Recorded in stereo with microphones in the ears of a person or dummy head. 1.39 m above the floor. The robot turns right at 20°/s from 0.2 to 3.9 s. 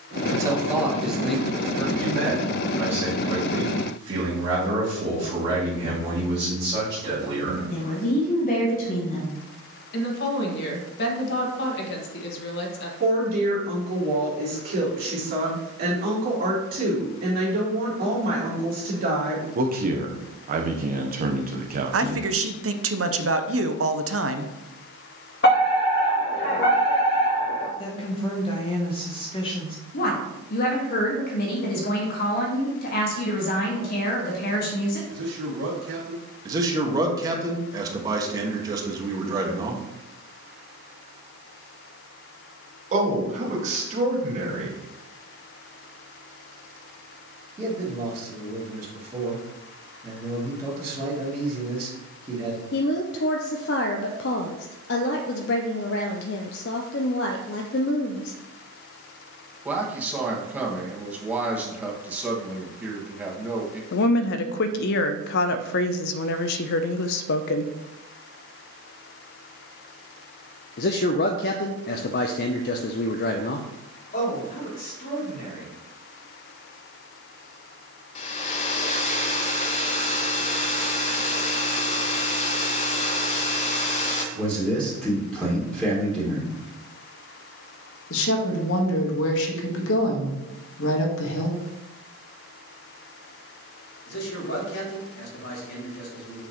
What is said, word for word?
A tough thought, isn't he? "You bet," I said quickly, feeling rather a fool for ragging him when he was in such deadly earnest. They were leading Bear between them. In the following year, Ben-Hadad fought against the Israelites at Poor dear Uncle Wal is killed, she sobbed, and Uncle Art too, and I don't want all my uncles to die. Look here, I began, turning to the captain. I figure she'd think too much about you all the time. That confirmed Diana's suspicions. What? You haven't heard of a committee that is going to call on you to ask you to resign the care of the parish music? Is this your rug, Captain? Is this your rug, Captain? Asked a bystander just as we were driving off. Oh, how extraordinary. He had been lost in the wilderness before, and when he felt a slight uneasiness, he had... He moved towards the fire, but paused. A light was breaking around him, soft and white, like the moon's. Blackie saw him coming and was wise enough to suddenly appear to have no... The woman had a quick ear and caught up phrases whenever she heard English spoken. Is this your rug, Captain? Asked a bystander just as we were driving off. Oh, how extraordinary. Was this the plain family dinner? The shepherd wondered where she could be going. Right up the hill. Is this your rug, Captain? Asked the bystander just as we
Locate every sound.
0.3 s a man speaking: 15° right, 1.7 m; by 1.9 s 15° left, 1.7 m
1.9 s a man speaking: straight behind, 2.5 m; by 7.6 s 140° right, 2.5 m
7.7 s a woman speaking: 35° left (ahead or behind), 1.3 m
9.9 s a woman speaking: 65° left (ahead or behind), 1.6 m
13.0 s a woman speaking: 60° right (ahead or behind), 3.5 m
19.6 s a man speaking: 55° right (ahead or behind), 0.9 m
21.9 s a man speaking: 75° right (ahead or behind), 0.7 m
25.4 s a fire alarm: 50° left (ahead or behind), 3.5 m
27.8 s a woman speaking: 20° left (ahead or behind), 1.5 m
29.9 s a woman speaking: 50° left (ahead or behind), 1.7 m
35.1 s a man speaking: 70° right (ahead or behind), 2.5 m
36.5 s a man speaking: 15° right (ahead or behind), 1.4 m
42.9 s a man speaking: 35° right (ahead or behind), 2.5 m
47.6 s a man speaking: 15° right (ahead or behind), 2 m
52.7 s a woman speaking: 65° left (ahead or behind), 0.6 m
59.6 s a man speaking: 5° right (ahead or behind), 1.4 m
63.9 s a woman speaking: 60° left (ahead or behind), 0.5 m
70.8 s a man speaking: 55° left (ahead or behind), 0.5 m
74.1 s a man speaking: 40° left (ahead or behind), 3 m
78.2 s a hair dryer: 40° left (ahead or behind), 0.8 m
84.3 s a man speaking: 5° left (ahead or behind), 1.9 m
88.1 s a woman speaking: 80° left, 1.4 m
94.1 s a man speaking: 85° left, 2.5 m